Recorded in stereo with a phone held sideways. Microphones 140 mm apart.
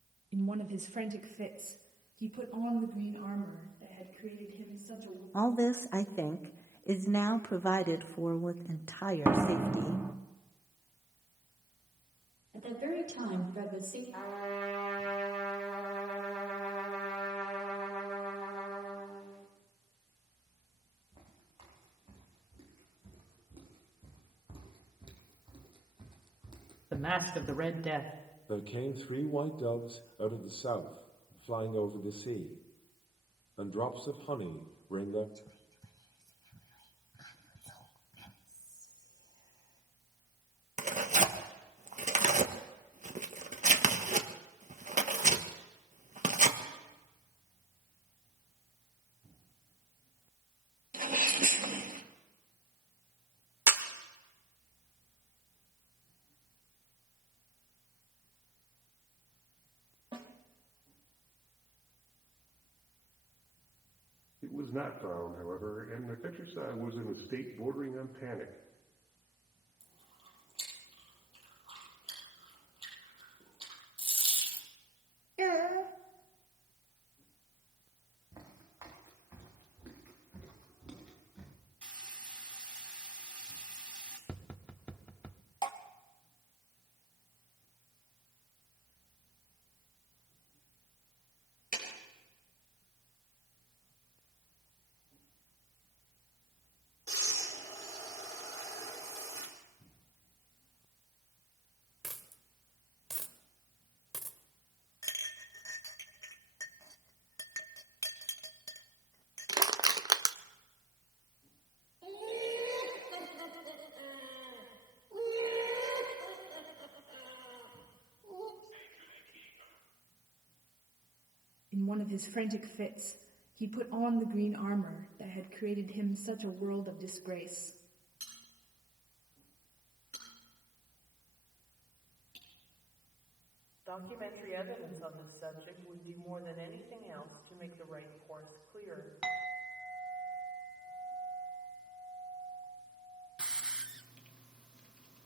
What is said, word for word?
In one of his frantic fits, he put on the green armor that had created him such a... All this, I think, is now provided for with entire safety. At that very time, Fred was singing... The Mast of the Red Death. There came three white doves out of the south, flying over the sea, and drops of honey were in their... It was not found, however, and the countryside was in a state bordering on panic. In one of his frantic fits, he put on the green armor that had created him such a world of disgrace. Documentary evidence on this subject would do more than anything else to make the right course clear.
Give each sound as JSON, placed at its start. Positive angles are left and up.
{"t": 0.3, "sound": "a woman speaking", "side_deg": -45, "distance_m": 0.8}
{"t": 5.3, "sound": "a woman speaking", "side_deg": 20, "distance_m": 1.0}
{"t": 9.2, "sound": "a door slam", "side_deg": -15, "distance_m": 1.3}
{"t": 12.5, "sound": "a woman speaking", "side_deg": -70, "distance_m": 3.5}
{"t": 14.1, "sound": "a trumpet", "side_deg": 5, "distance_m": 9.0}
{"t": 21.1, "sound": "footsteps", "side_deg": -45, "distance_m": 6.5}
{"t": 26.9, "sound": "a man speaking", "side_deg": -10, "distance_m": 1.5}
{"t": 28.5, "sound": "a man speaking", "side_deg": 40, "distance_m": 1.3}
{"t": 35.4, "sound": "whispering", "side_deg": 25, "distance_m": 0.6}
{"t": 38.5, "sound": "whispering", "side_deg": -30, "distance_m": 4.5}
{"t": 40.8, "sound": "tearing paper", "side_deg": -60, "distance_m": 1.1}
{"t": 50.9, "sound": "a sneeze", "side_deg": -70, "distance_m": 1.8}
{"t": 53.7, "sound": "a camera shutter", "side_deg": -15, "distance_m": 1.3}
{"t": 60.1, "sound": "a snare drum", "side_deg": -35, "distance_m": 2.0}
{"t": 64.4, "sound": "a man speaking", "side_deg": -15, "distance_m": 1.7}
{"t": 69.8, "sound": "chewing", "side_deg": -40, "distance_m": 6.5}
{"t": 74.0, "sound": "a dropped coin", "side_deg": 35, "distance_m": 2.0}
{"t": 75.4, "sound": "a child speaking", "side_deg": -70, "distance_m": 1.1}
{"t": 78.3, "sound": "footsteps", "side_deg": -25, "distance_m": 5.5}
{"t": 81.8, "sound": "frying", "side_deg": 5, "distance_m": 3.0}
{"t": 84.3, "sound": "tapping", "side_deg": 10, "distance_m": 0.9}
{"t": 85.6, "sound": "dripping", "side_deg": 30, "distance_m": 1.4}
{"t": 91.7, "sound": "a clap", "side_deg": -85, "distance_m": 5.0}
{"t": 97.1, "sound": "breathing", "side_deg": 30, "distance_m": 4.0}
{"t": 102.0, "sound": "a dropped coin", "side_deg": 0, "distance_m": 1.3}
{"t": 105.0, "sound": "a clink", "side_deg": 20, "distance_m": 0.8}
{"t": 109.5, "sound": "crushing", "side_deg": -30, "distance_m": 0.6}
{"t": 112.0, "sound": "laughter", "side_deg": -30, "distance_m": 4.0}
{"t": 118.6, "sound": "whispering", "side_deg": -65, "distance_m": 4.0}
{"t": 121.7, "sound": "a woman speaking", "side_deg": -75, "distance_m": 1.6}
{"t": 128.2, "sound": "a bell", "side_deg": -85, "distance_m": 7.5}
{"t": 133.9, "sound": "a woman speaking", "side_deg": -15, "distance_m": 5.0}
{"t": 139.2, "sound": "a clink", "side_deg": -10, "distance_m": 2.0}
{"t": 143.4, "sound": "a hiss", "side_deg": -5, "distance_m": 1.1}